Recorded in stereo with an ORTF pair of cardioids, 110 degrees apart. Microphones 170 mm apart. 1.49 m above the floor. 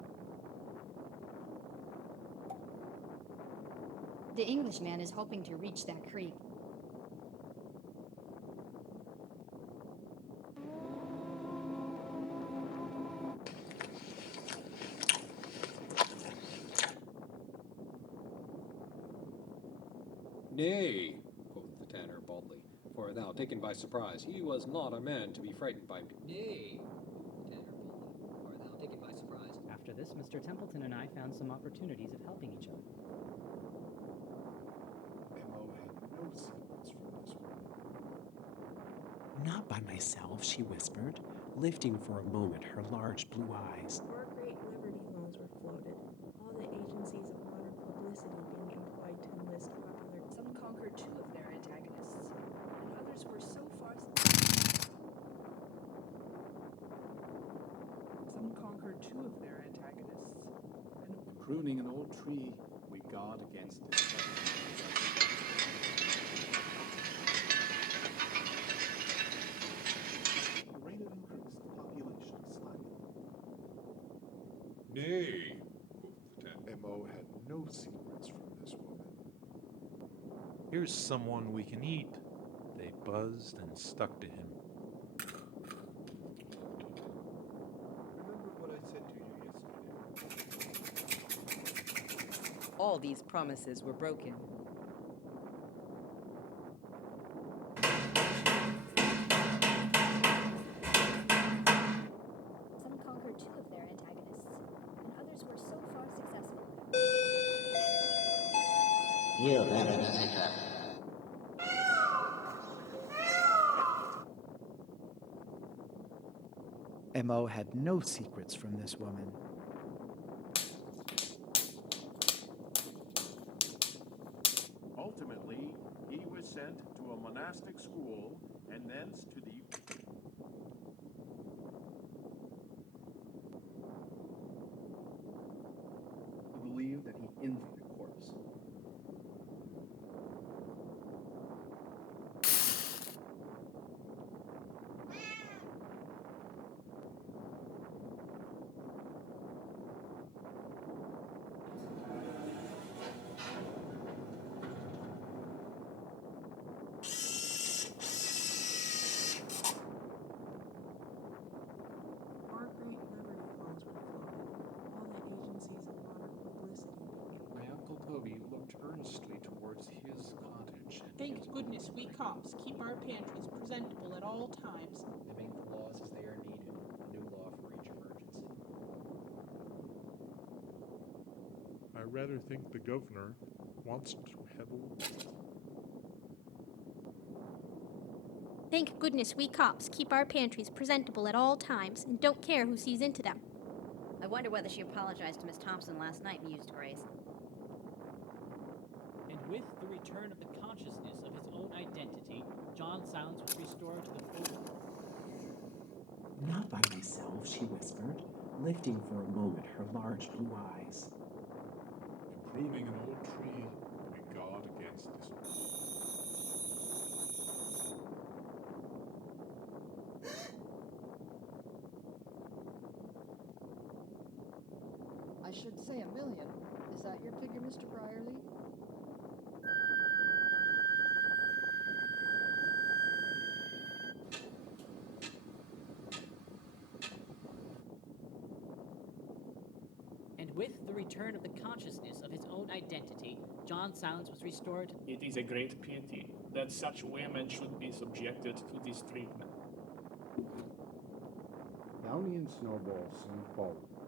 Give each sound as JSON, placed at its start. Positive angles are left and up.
{"t": 2.5, "sound": "a pop", "azimuth_deg": -45, "distance_m": 4.0}
{"t": 4.3, "sound": "a woman speaking", "azimuth_deg": -35, "distance_m": 0.9}
{"t": 10.6, "sound": "singing", "azimuth_deg": 0, "distance_m": 0.7}
{"t": 13.5, "sound": "chewing", "azimuth_deg": 60, "distance_m": 1.0}
{"t": 16.0, "sound": "tapping", "azimuth_deg": 25, "distance_m": 1.0}
{"t": 20.5, "sound": "a man speaking", "azimuth_deg": 25, "distance_m": 1.3}
{"t": 26.2, "sound": "a man speaking", "azimuth_deg": -35, "distance_m": 5.5}
{"t": 29.7, "sound": "a man speaking", "azimuth_deg": 45, "distance_m": 0.6}
{"t": 35.4, "sound": "a man speaking", "azimuth_deg": -40, "distance_m": 3.0}
{"t": 39.4, "sound": "a woman speaking", "azimuth_deg": 70, "distance_m": 0.6}
{"t": 44.1, "sound": "a woman speaking", "azimuth_deg": 60, "distance_m": 1.7}
{"t": 50.3, "sound": "a woman speaking", "azimuth_deg": -55, "distance_m": 3.5}
{"t": 54.2, "sound": "a drill", "azimuth_deg": 65, "distance_m": 0.5}
{"t": 58.3, "sound": "a woman speaking", "azimuth_deg": -10, "distance_m": 1.6}
{"t": 61.3, "sound": "a man speaking", "azimuth_deg": -20, "distance_m": 1.9}
{"t": 63.9, "sound": "a chime", "azimuth_deg": -55, "distance_m": 0.6}
{"t": 70.7, "sound": "a man speaking", "azimuth_deg": 5, "distance_m": 1.5}
{"t": 74.9, "sound": "a man speaking", "azimuth_deg": -55, "distance_m": 1.7}
{"t": 76.7, "sound": "a man speaking", "azimuth_deg": 5, "distance_m": 1.8}
{"t": 80.7, "sound": "a man speaking", "azimuth_deg": -60, "distance_m": 0.8}
{"t": 85.2, "sound": "chewing", "azimuth_deg": -65, "distance_m": 4.5}
{"t": 88.2, "sound": "a man speaking", "azimuth_deg": -55, "distance_m": 5.0}
{"t": 90.2, "sound": "scissors", "azimuth_deg": -65, "distance_m": 2.5}
{"t": 92.8, "sound": "a woman speaking", "azimuth_deg": 45, "distance_m": 0.7}
{"t": 97.8, "sound": "hammering", "azimuth_deg": -10, "distance_m": 2.5}
{"t": 102.8, "sound": "a woman speaking", "azimuth_deg": 25, "distance_m": 1.7}
{"t": 106.9, "sound": "a doorbell", "azimuth_deg": 40, "distance_m": 1.0}
{"t": 111.6, "sound": "a bird", "azimuth_deg": -15, "distance_m": 0.8}
{"t": 117.1, "sound": "a man speaking", "azimuth_deg": -5, "distance_m": 0.6}
{"t": 120.5, "sound": "a pop", "azimuth_deg": 30, "distance_m": 0.9}
{"t": 125.0, "sound": "a man speaking", "azimuth_deg": 15, "distance_m": 1.9}
{"t": 129.7, "sound": "a camera shutter", "azimuth_deg": -5, "distance_m": 1.8}
{"t": 136.5, "sound": "a man speaking", "azimuth_deg": -20, "distance_m": 2.0}
{"t": 142.4, "sound": "a hiss", "azimuth_deg": 55, "distance_m": 0.6}
{"t": 145.1, "sound": "a cat meowing", "azimuth_deg": -50, "distance_m": 3.5}
{"t": 151.7, "sound": "a sliding door", "azimuth_deg": -70, "distance_m": 4.5}
{"t": 157.0, "sound": "a camera shutter", "azimuth_deg": 40, "distance_m": 1.5}
{"t": 162.5, "sound": "a woman speaking", "azimuth_deg": -25, "distance_m": 3.5}
{"t": 167.5, "sound": "a man speaking", "azimuth_deg": -60, "distance_m": 2.5}
{"t": 171.2, "sound": "a woman speaking", "azimuth_deg": -25, "distance_m": 2.5}
{"t": 175.3, "sound": "a man speaking", "azimuth_deg": -70, "distance_m": 6.5}
{"t": 181.9, "sound": "a man speaking", "azimuth_deg": 60, "distance_m": 0.6}
{"t": 185.0, "sound": "scissors", "azimuth_deg": -30, "distance_m": 3.5}
{"t": 188.7, "sound": "a woman speaking", "azimuth_deg": 70, "distance_m": 0.5}
{"t": 194.2, "sound": "a woman speaking", "azimuth_deg": -55, "distance_m": 1.0}
{"t": 199.3, "sound": "a man speaking", "azimuth_deg": -40, "distance_m": 0.9}
{"t": 203.5, "sound": "tape being pulled", "azimuth_deg": 10, "distance_m": 1.8}
{"t": 206.4, "sound": "a woman speaking", "azimuth_deg": -15, "distance_m": 1.8}
{"t": 212.3, "sound": "a man speaking", "azimuth_deg": -55, "distance_m": 2.0}
{"t": 215.4, "sound": "a bell", "azimuth_deg": -65, "distance_m": 4.0}
{"t": 220.2, "sound": "a gasp", "azimuth_deg": -15, "distance_m": 2.5}
{"t": 225.4, "sound": "a woman speaking", "azimuth_deg": -25, "distance_m": 2.0}
{"t": 229.6, "sound": "a flute", "azimuth_deg": -55, "distance_m": 2.5}
{"t": 234.2, "sound": "ticking", "azimuth_deg": -65, "distance_m": 3.0}
{"t": 240.4, "sound": "a man speaking", "azimuth_deg": 55, "distance_m": 1.1}
{"t": 245.1, "sound": "a woman speaking", "azimuth_deg": -50, "distance_m": 2.5}
{"t": 250.4, "sound": "chewing", "azimuth_deg": 55, "distance_m": 0.8}
{"t": 252.0, "sound": "a man speaking", "azimuth_deg": -45, "distance_m": 1.2}